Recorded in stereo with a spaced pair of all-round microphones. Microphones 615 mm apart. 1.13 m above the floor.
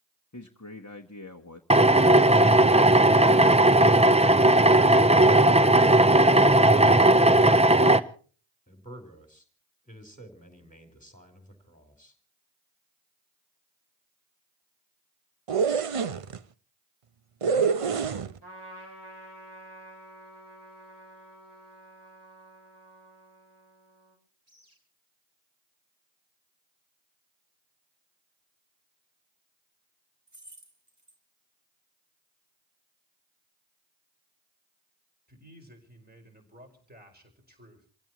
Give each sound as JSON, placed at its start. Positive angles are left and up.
{"t": 0.3, "sound": "a man speaking", "side_deg": 30, "distance_m": 1.0}
{"t": 1.7, "sound": "a drill", "side_deg": -10, "distance_m": 0.6}
{"t": 8.7, "sound": "a man speaking", "side_deg": 10, "distance_m": 4.0}
{"t": 15.5, "sound": "a zipper", "side_deg": -60, "distance_m": 0.7}
{"t": 18.4, "sound": "a trumpet", "side_deg": -40, "distance_m": 6.5}
{"t": 24.5, "sound": "a bird", "side_deg": -80, "distance_m": 6.0}
{"t": 30.3, "sound": "keys jangling", "side_deg": -25, "distance_m": 1.9}
{"t": 35.3, "sound": "a man speaking", "side_deg": -15, "distance_m": 4.5}